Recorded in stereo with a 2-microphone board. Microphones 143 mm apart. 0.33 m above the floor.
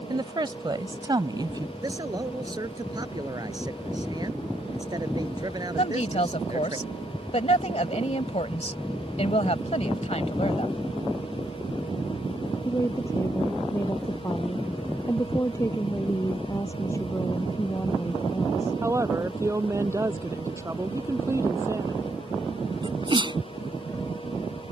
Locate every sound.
0.1 s a woman speaking: 30° right (ahead or behind)
1.8 s a man speaking: 30° right (ahead or behind)
5.8 s a woman speaking: 50° left (ahead or behind)
12.7 s a woman speaking: 20° left (ahead or behind)
18.8 s a woman speaking: 20° right (ahead or behind)
22.8 s a sneeze: 35° right (ahead or behind)